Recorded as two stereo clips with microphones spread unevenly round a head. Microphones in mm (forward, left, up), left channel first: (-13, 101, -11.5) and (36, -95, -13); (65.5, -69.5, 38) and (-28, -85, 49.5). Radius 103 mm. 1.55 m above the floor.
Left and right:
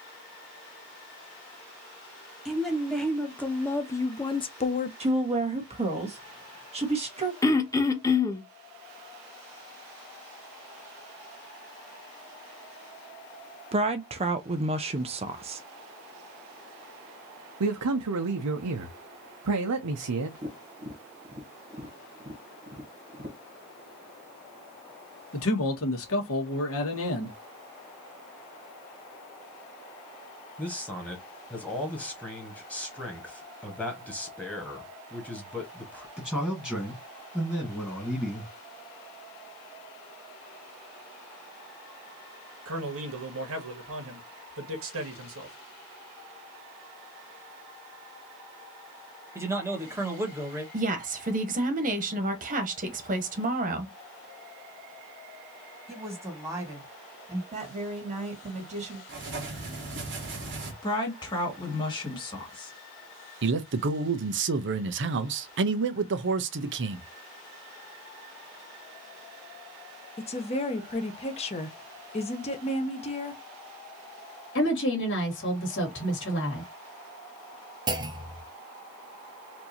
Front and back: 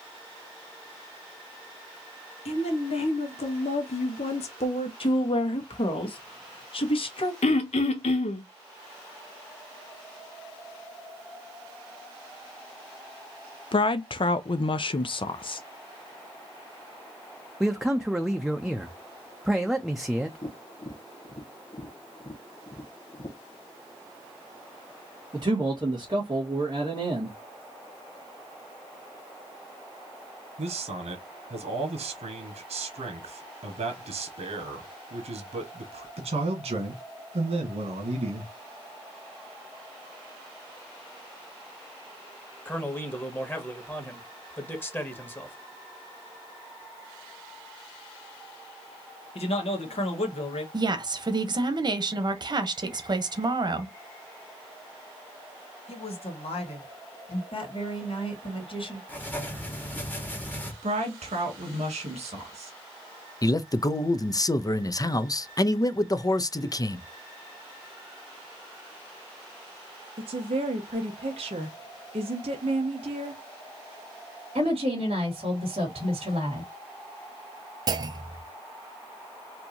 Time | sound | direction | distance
2.5 | a woman speaking | 15° left | 1.7 m
5.0 | a woman speaking | 15° right | 1.5 m
7.4 | throat clearing | 30° left | 0.7 m
13.7 | a woman speaking | 15° right | 0.5 m
17.6 | a man speaking | 85° right | 0.7 m
20.4 | tapping | 25° right | 1.5 m
25.3 | a man speaking | 125° left | 1.6 m
30.6 | a man speaking | 175° right | 1.5 m
36.2 | a man speaking | 175° right | 1.6 m
42.6 | a man speaking | 60° right | 1.7 m
49.4 | a man speaking | straight ahead | 1.4 m
50.7 | a woman speaking | 130° right | 1.0 m
55.9 | a woman speaking | straight ahead | 2 m
57.5 | a woman speaking | 15° right | 1.9 m
59.1 | writing | 65° right | 1.5 m
60.8 | a woman speaking | 175° left | 2 m
63.4 | a man speaking | 40° right | 0.7 m
70.2 | a woman speaking | 160° left | 0.9 m
74.5 | a woman speaking | 140° left | 2 m
77.9 | a clunk | 145° right | 0.7 m